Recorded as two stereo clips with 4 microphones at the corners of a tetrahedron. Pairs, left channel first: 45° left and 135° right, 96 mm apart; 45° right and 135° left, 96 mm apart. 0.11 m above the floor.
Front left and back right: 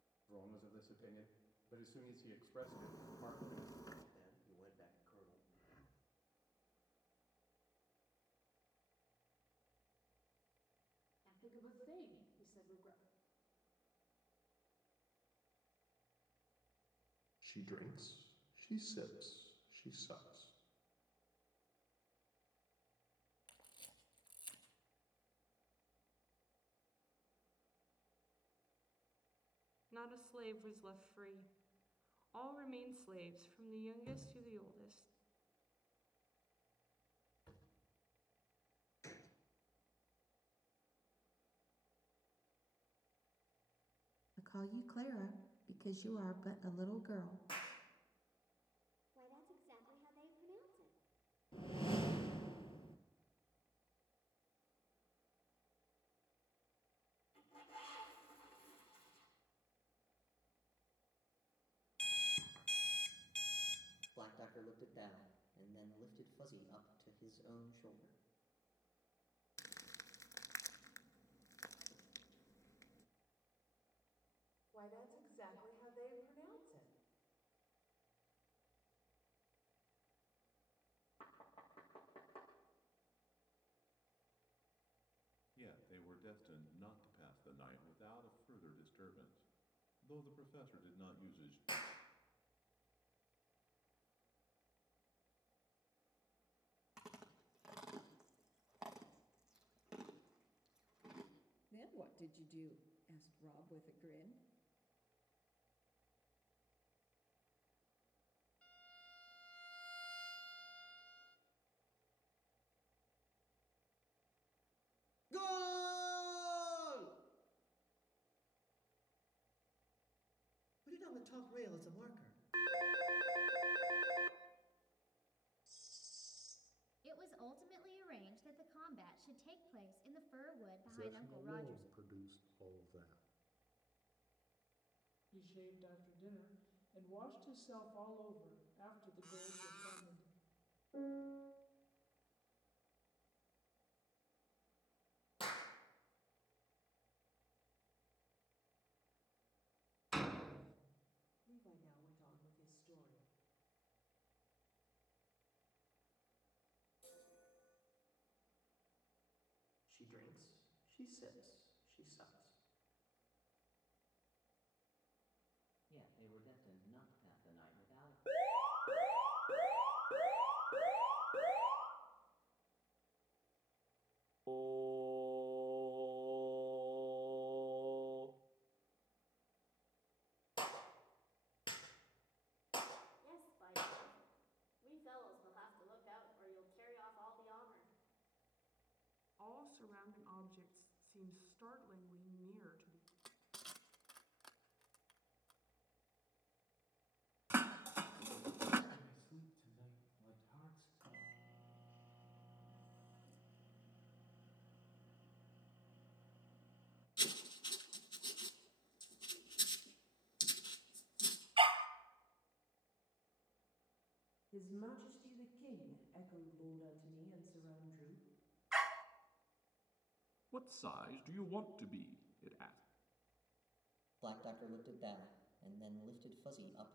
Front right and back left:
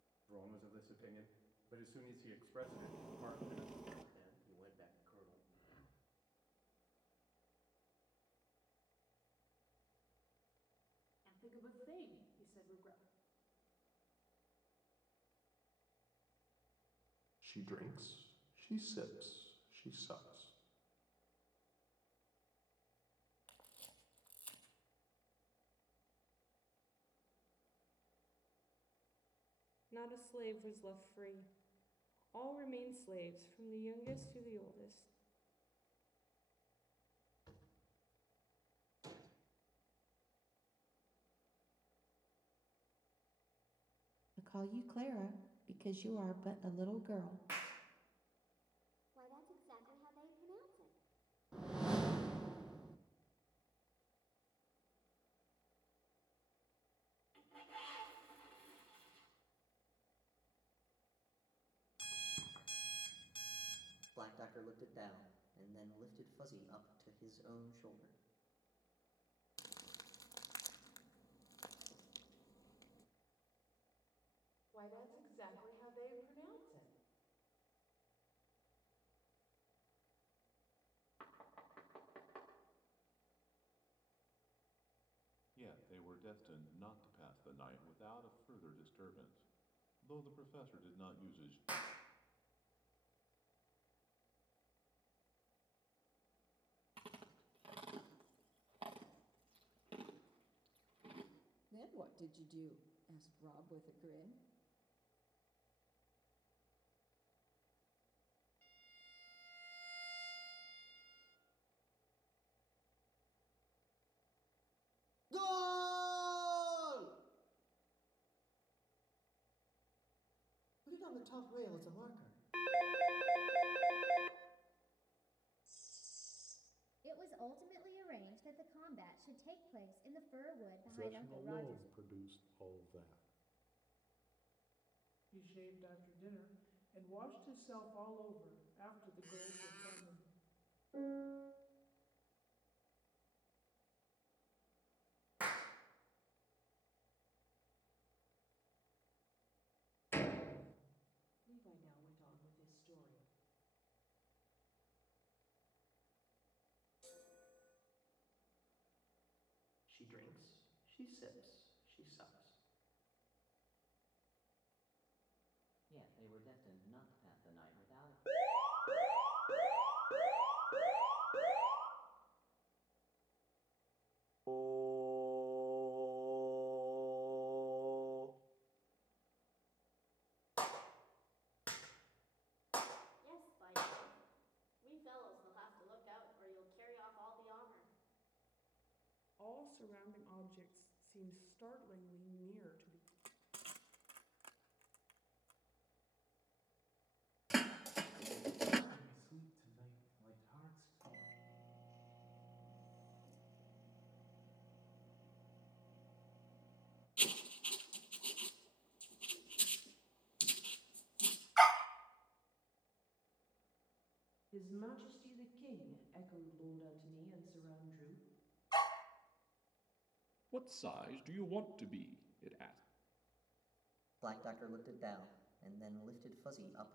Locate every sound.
0.3 s a man speaking: 95° left, 4.5 m
2.6 s a zipper: 55° left, 1.7 m
4.1 s a man speaking: 95° left, 5.5 m
5.5 s breathing: 5° right, 1.6 m
11.2 s a woman speaking: 20° left, 7.5 m
17.4 s a man speaking: 70° left, 3 m
23.5 s a camera shutter: 25° left, 2.5 m
29.9 s a woman speaking: 65° right, 1.2 m
34.1 s a thud: 5° left, 5 m
39.0 s a gunshot: 95° left, 1.0 m
44.4 s a woman speaking: 80° left, 2 m
47.5 s a clap: 70° left, 6 m
49.1 s a woman speaking: 170° left, 3.5 m
51.5 s a whoosh: 50° left, 1.6 m
57.3 s a bird: 35° left, 7 m
62.0 s an alarm clock: 30° right, 1.8 m
64.2 s a man speaking: 90° left, 3.5 m
69.6 s crumpling: 5° right, 0.9 m
74.7 s a woman speaking: 10° left, 7 m
81.2 s knocking: 40° left, 7 m
85.6 s a man speaking: 30° left, 2.5 m
91.7 s a clap: 60° left, 3 m
97.0 s chewing: 140° left, 2.5 m
101.7 s a woman speaking: 110° left, 2.5 m
108.6 s a violin: 15° right, 1.1 m
115.3 s a shout: 100° left, 2.5 m
120.9 s a man speaking: straight ahead, 3 m
122.5 s a phone ringing: 150° right, 1.0 m
125.7 s a rattle: 20° left, 3.5 m
127.0 s a woman speaking: 135° left, 1.4 m
130.9 s a man speaking: 165° right, 1.7 m
135.3 s a woman speaking: 25° left, 6 m
139.2 s a squeak: 15° right, 0.8 m
140.9 s a piano: 85° left, 8 m
145.4 s a clap: 60° left, 3.5 m
150.1 s a door slam: 45° right, 0.9 m
151.5 s a woman speaking: 20° left, 7 m
157.0 s a chime: 40° left, 5 m
159.9 s a man speaking: 30° left, 8 m
165.9 s a man speaking: 40° left, 3.5 m
168.3 s an alarm: 15° left, 6.5 m
174.5 s singing: 175° right, 0.7 m
180.6 s a clap: 30° left, 3 m
183.2 s a woman speaking: 100° left, 9.5 m
189.4 s a woman speaking: 90° right, 1.3 m
193.1 s crushing: 130° left, 0.9 m
197.5 s dishes clattering: 140° right, 0.9 m
198.9 s a man speaking: 75° left, 4.5 m
201.0 s a microwave: 165° left, 1.5 m
207.2 s writing: 30° left, 0.9 m
211.6 s a dog barking: 135° right, 1.1 m
214.5 s a woman speaking: 40° left, 8.5 m
218.7 s a dog barking: 55° right, 0.9 m
220.5 s a man speaking: 55° left, 1.4 m
224.2 s a man speaking: 175° right, 3 m